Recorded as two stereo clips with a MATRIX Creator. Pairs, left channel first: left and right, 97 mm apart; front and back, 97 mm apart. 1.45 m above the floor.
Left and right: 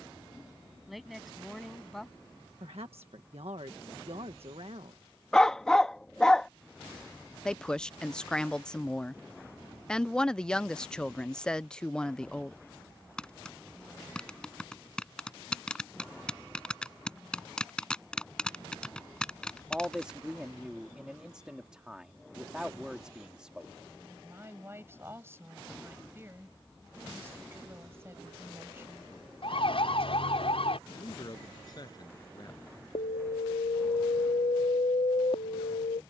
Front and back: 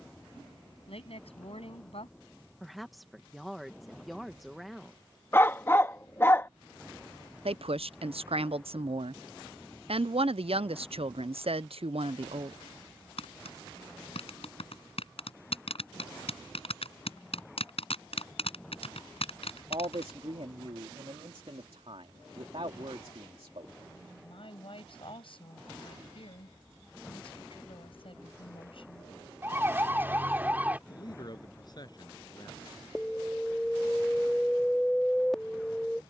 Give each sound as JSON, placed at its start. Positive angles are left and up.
{"t": 0.9, "sound": "a woman speaking", "azimuth_deg": 0}
{"t": 2.6, "sound": "a woman speaking", "azimuth_deg": -90}
{"t": 5.3, "sound": "a dog barking", "azimuth_deg": 15}
{"t": 7.5, "sound": "a woman speaking", "azimuth_deg": 175}
{"t": 13.2, "sound": "tapping", "azimuth_deg": 10}
{"t": 19.7, "sound": "a man speaking", "azimuth_deg": -170}
{"t": 24.2, "sound": "a woman speaking", "azimuth_deg": -25}
{"t": 29.4, "sound": "a siren", "azimuth_deg": 115}
{"t": 30.9, "sound": "a man speaking", "azimuth_deg": 45}
{"t": 33.0, "sound": "an alarm", "azimuth_deg": 85}